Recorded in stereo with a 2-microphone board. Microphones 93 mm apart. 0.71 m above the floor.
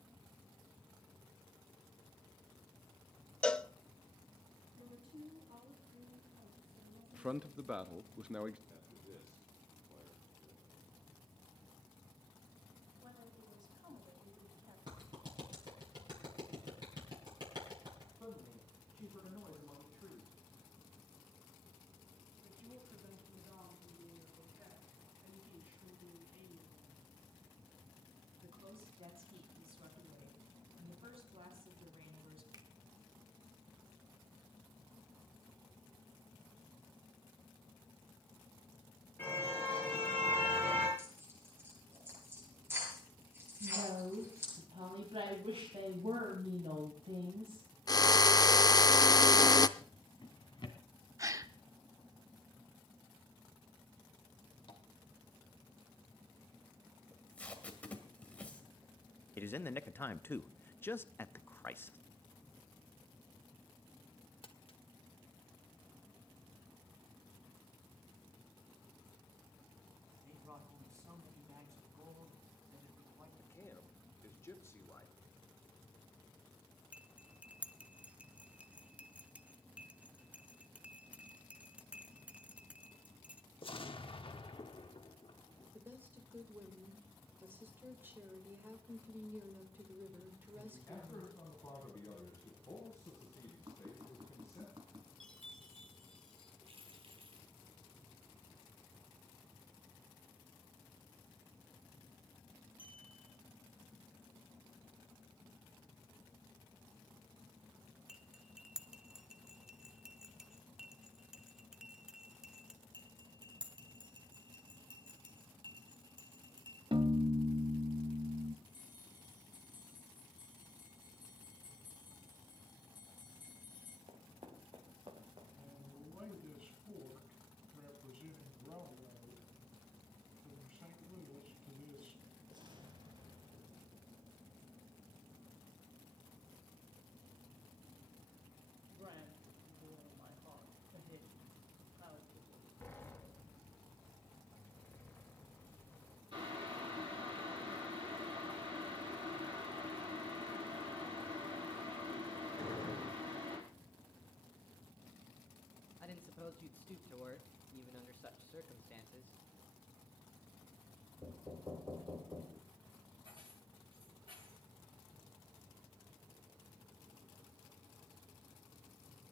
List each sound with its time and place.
3.4 s a cowbell: 10° left (ahead or behind), 0.6 m
4.8 s a woman speaking: 80° right, 6.5 m
7.1 s a man speaking: 10° right (ahead or behind), 0.6 m
8.7 s a man speaking: 25° right (ahead or behind), 2.5 m
13.0 s a woman speaking: 45° right (ahead or behind), 4 m
14.9 s a clap: 50° right (ahead or behind), 9.5 m
18.2 s a man speaking: 5° left (ahead or behind), 6.5 m
22.4 s a woman speaking: 20° right (ahead or behind), 8.5 m
28.4 s a woman speaking: 85° right, 5.5 m
32.5 s a finger snap: 40° right (ahead or behind), 1.3 m
39.2 s a car horn: 20° left (ahead or behind), 9.5 m
41.0 s tearing paper: 20° right (ahead or behind), 8 m
43.6 s a woman speaking: 80° right, 4.5 m
47.9 s a drill: 40° left (ahead or behind), 0.6 m
49.8 s a drawer: 50° left (ahead or behind), 1.6 m
51.2 s a gasp: 35° right (ahead or behind), 0.5 m
54.7 s tapping: 55° left (ahead or behind), 2.5 m
57.1 s tape being pulled: 15° left (ahead or behind), 2 m
59.4 s a man speaking: 25° left (ahead or behind), 0.6 m
64.4 s crumpling: 70° left (ahead or behind), 1.7 m
70.2 s a man speaking: 30° right (ahead or behind), 6.5 m
73.4 s a man speaking: 30° left (ahead or behind), 2 m
76.9 s cutlery clinking: 15° right (ahead or behind), 0.6 m
83.6 s an explosion: 70° left (ahead or behind), 1.1 m
85.7 s a woman speaking: 20° right (ahead or behind), 2.5 m
90.5 s a man speaking: 30° left (ahead or behind), 5 m
93.7 s tapping: 55° right (ahead or behind), 3 m
95.2 s a chime: 5° left (ahead or behind), 3 m
96.6 s keys jangling: 80° right, 3.5 m
102.8 s a clink: 20° right (ahead or behind), 3.5 m
108.1 s cutlery clinking: 5° right (ahead or behind), 0.8 m
112.9 s cutlery clinking: 55° right (ahead or behind), 3 m
116.9 s a piano: 65° right (ahead or behind), 0.7 m
118.7 s a bell: 50° left (ahead or behind), 2.5 m
124.1 s running footsteps: 75° right (ahead or behind), 2.5 m; by 125.5 s 70° right (ahead or behind), 4 m
125.5 s a man speaking: 15° right (ahead or behind), 6 m
132.5 s an explosion: 50° right (ahead or behind), 2.5 m
138.9 s a woman speaking: 50° right (ahead or behind), 3.5 m
142.8 s a sliding door: 25° left (ahead or behind), 0.7 m
146.3 s boiling: 60° right (ahead or behind), 5.5 m
152.6 s a gunshot: 40° left (ahead or behind), 7.5 m
156.0 s a man speaking: 20° left (ahead or behind), 1.1 m
161.2 s knocking: 30° right (ahead or behind), 2.5 m
163.2 s keys jangling: 60° right (ahead or behind), 8 m